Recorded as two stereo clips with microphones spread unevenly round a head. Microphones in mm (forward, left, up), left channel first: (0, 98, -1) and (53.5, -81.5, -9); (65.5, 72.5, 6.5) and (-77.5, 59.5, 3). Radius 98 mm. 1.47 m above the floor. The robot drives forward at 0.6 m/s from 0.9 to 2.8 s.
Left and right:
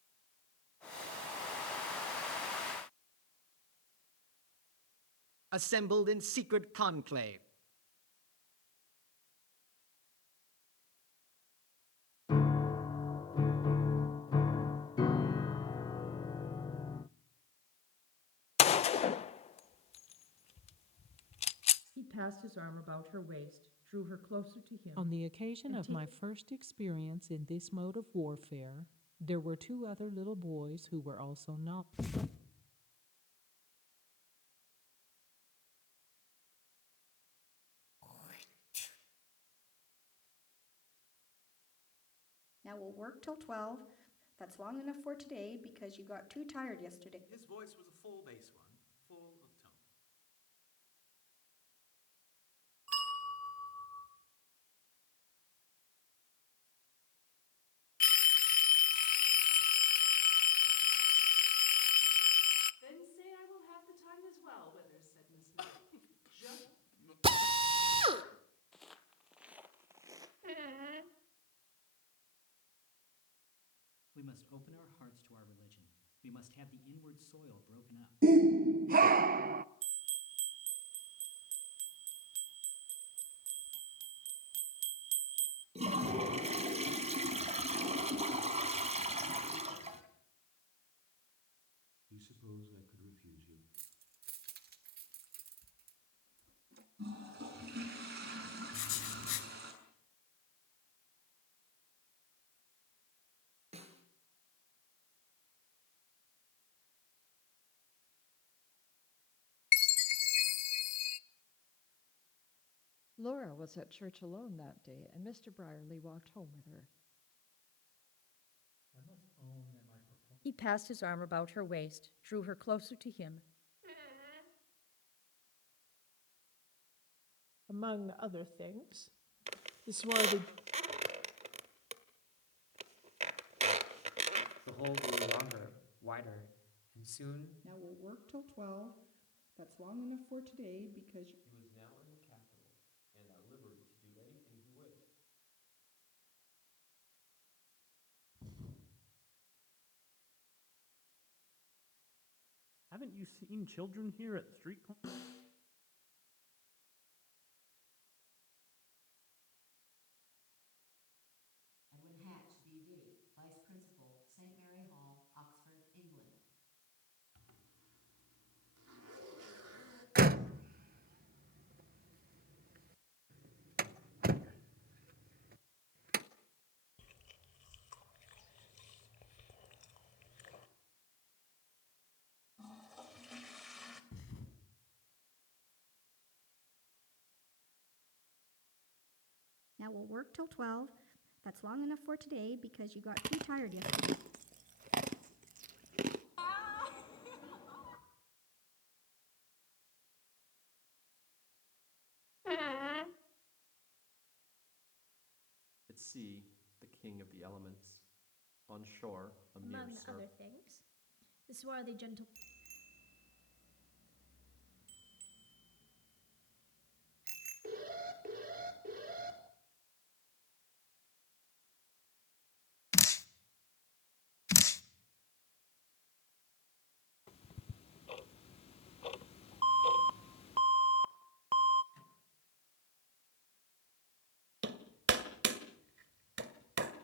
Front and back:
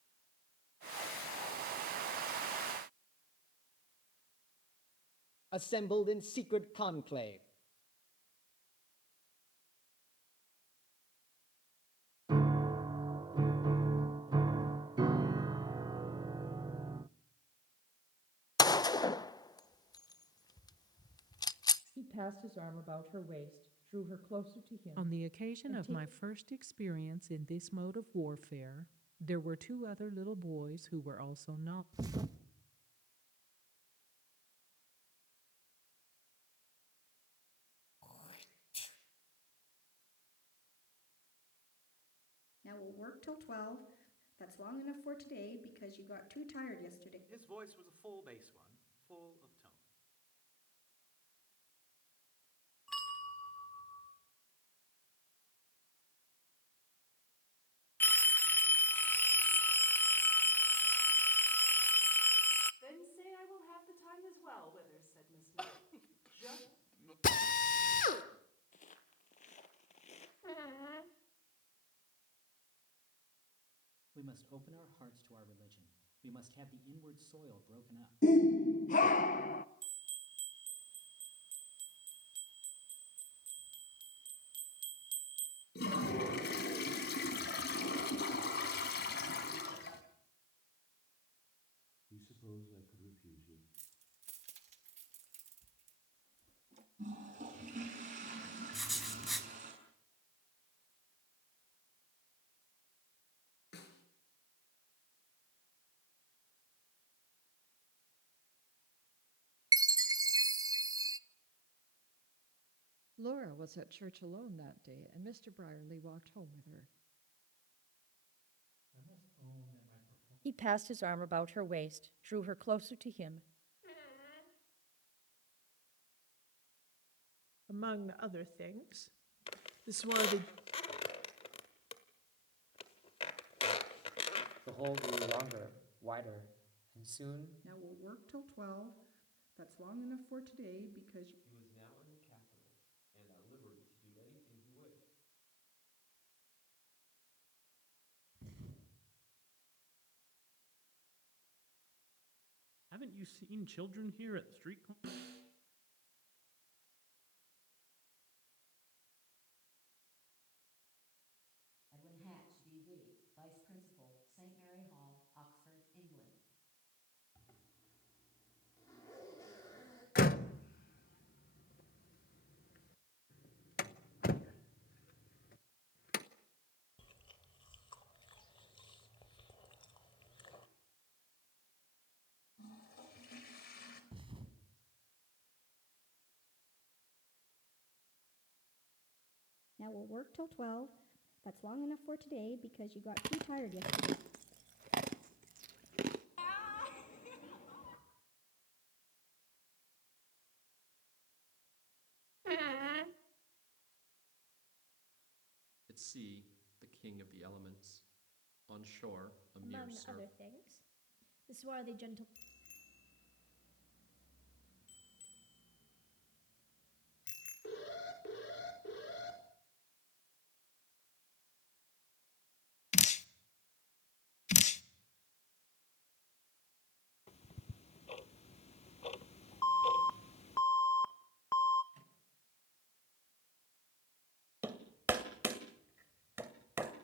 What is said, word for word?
Assembled in secret conclave. He passed his arm about her waist, drew her closer to him. On the occasion of my first experience in this mode of warfare, there were two other little boys who were also not. Now we'll work till twelve. That's long enough for today because you got too tired yesterday. His voice was a full bass one, full of tone. Then say I will have the tongue as well, Withers, said Miss Miller. Just... We must open our hearts to our religion. We must have the inward soil broken up. Do you suppose I could refuse you? Laura was at church alone that day, and Mister Brierly walked home with her. I must own that my performance... He passed his arm about her waist, drew her closer to him. Among other things, the swarthy... The hole grew longer, wider, and soon... Now we'll work till twelve. That's long enough for today because... He was now in the capital, and at liberty to do anything he wished. Haven't you seen children here at the street corner? Edwin Hatch, B D, Vice Principal, Saint Mary Hall, Oxford, England. Now we'll work till twelve. That's long enough for today because you got too tired yesterday. At sea, the king of the elements. On shore, a mere Among surf. Other things, the swarthy gentle...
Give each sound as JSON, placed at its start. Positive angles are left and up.
{"t": 5.5, "sound": "a man speaking", "azimuth_deg": -60, "distance_m": 0.6}
{"t": 12.3, "sound": "a piano", "azimuth_deg": 150, "distance_m": 0.6}
{"t": 18.6, "sound": "a gunshot", "azimuth_deg": 60, "distance_m": 0.6}
{"t": 22.0, "sound": "a woman speaking", "azimuth_deg": -110, "distance_m": 1.7}
{"t": 25.0, "sound": "a woman speaking", "azimuth_deg": -135, "distance_m": 0.5}
{"t": 31.9, "sound": "a thud", "azimuth_deg": -170, "distance_m": 0.7}
{"t": 38.0, "sound": "throat clearing", "azimuth_deg": 55, "distance_m": 3.0}
{"t": 42.6, "sound": "a woman speaking", "azimuth_deg": 15, "distance_m": 4.0}
{"t": 47.3, "sound": "a man speaking", "azimuth_deg": 105, "distance_m": 4.0}
{"t": 52.9, "sound": "a bell", "azimuth_deg": -85, "distance_m": 4.5}
{"t": 58.0, "sound": "a phone ringing", "azimuth_deg": 80, "distance_m": 0.9}
{"t": 62.8, "sound": "a woman speaking", "azimuth_deg": 80, "distance_m": 6.5}
{"t": 65.6, "sound": "crying", "azimuth_deg": 90, "distance_m": 3.0}
{"t": 67.2, "sound": "a drill", "azimuth_deg": -15, "distance_m": 1.6}
{"t": 68.7, "sound": "footsteps", "azimuth_deg": 20, "distance_m": 2.5}
{"t": 70.4, "sound": "a squeak", "azimuth_deg": -55, "distance_m": 1.1}
{"t": 74.2, "sound": "a man speaking", "azimuth_deg": 125, "distance_m": 3.5}
{"t": 78.2, "sound": "a shout", "azimuth_deg": -30, "distance_m": 0.6}
{"t": 79.8, "sound": "a bell", "azimuth_deg": -105, "distance_m": 0.8}
{"t": 85.8, "sound": "a toilet flushing", "azimuth_deg": -15, "distance_m": 3.5}
{"t": 92.1, "sound": "a man speaking", "azimuth_deg": -75, "distance_m": 3.0}
{"t": 93.7, "sound": "keys jangling", "azimuth_deg": -115, "distance_m": 1.6}
{"t": 97.0, "sound": "a toilet flushing", "azimuth_deg": -120, "distance_m": 6.5}
{"t": 98.7, "sound": "writing", "azimuth_deg": 95, "distance_m": 5.0}
{"t": 103.7, "sound": "a snare drum", "azimuth_deg": -15, "distance_m": 5.0}
{"t": 109.7, "sound": "a chime", "azimuth_deg": 120, "distance_m": 1.0}
{"t": 113.2, "sound": "a woman speaking", "azimuth_deg": -170, "distance_m": 0.7}
{"t": 118.9, "sound": "a man speaking", "azimuth_deg": 175, "distance_m": 5.5}
{"t": 120.5, "sound": "a woman speaking", "azimuth_deg": 150, "distance_m": 0.6}
{"t": 123.8, "sound": "a squeak", "azimuth_deg": -35, "distance_m": 2.5}
{"t": 127.7, "sound": "a woman speaking", "azimuth_deg": -145, "distance_m": 1.0}
{"t": 129.5, "sound": "a squeak", "azimuth_deg": -30, "distance_m": 1.4}
{"t": 134.7, "sound": "a man speaking", "azimuth_deg": 125, "distance_m": 3.5}
{"t": 137.6, "sound": "a woman speaking", "azimuth_deg": -135, "distance_m": 2.0}
{"t": 141.4, "sound": "a man speaking", "azimuth_deg": 50, "distance_m": 10.0}
{"t": 148.3, "sound": "a thud", "azimuth_deg": -145, "distance_m": 5.0}
{"t": 152.9, "sound": "a man speaking", "azimuth_deg": -150, "distance_m": 1.0}
{"t": 155.0, "sound": "a snare drum", "azimuth_deg": 180, "distance_m": 5.5}
{"t": 161.9, "sound": "a woman speaking", "azimuth_deg": -85, "distance_m": 8.0}
{"t": 167.3, "sound": "a zipper", "azimuth_deg": -70, "distance_m": 4.0}
{"t": 170.2, "sound": "a door slam", "azimuth_deg": -30, "distance_m": 0.8}
{"t": 177.0, "sound": "chewing", "azimuth_deg": 60, "distance_m": 3.0}
{"t": 182.6, "sound": "a toilet flushing", "azimuth_deg": 15, "distance_m": 4.5}
{"t": 184.1, "sound": "a thud", "azimuth_deg": 135, "distance_m": 3.0}
{"t": 189.8, "sound": "a woman speaking", "azimuth_deg": -55, "distance_m": 0.7}
{"t": 193.2, "sound": "chewing", "azimuth_deg": -125, "distance_m": 0.5}
{"t": 196.4, "sound": "laughter", "azimuth_deg": 40, "distance_m": 2.5}
{"t": 202.4, "sound": "a squeak", "azimuth_deg": -170, "distance_m": 0.7}
{"t": 205.9, "sound": "a man speaking", "azimuth_deg": -155, "distance_m": 2.5}
{"t": 209.6, "sound": "a woman speaking", "azimuth_deg": -120, "distance_m": 1.4}
{"t": 212.3, "sound": "a bicycle bell", "azimuth_deg": -35, "distance_m": 5.5}
{"t": 217.6, "sound": "an alarm", "azimuth_deg": -30, "distance_m": 4.5}
{"t": 222.9, "sound": "dripping", "azimuth_deg": 35, "distance_m": 0.5}
{"t": 227.3, "sound": "ticking", "azimuth_deg": 50, "distance_m": 0.6}
{"t": 229.6, "sound": "an alarm", "azimuth_deg": -45, "distance_m": 0.7}
{"t": 231.9, "sound": "a microwave", "azimuth_deg": 150, "distance_m": 7.5}
{"t": 234.6, "sound": "hammering", "azimuth_deg": -95, "distance_m": 1.9}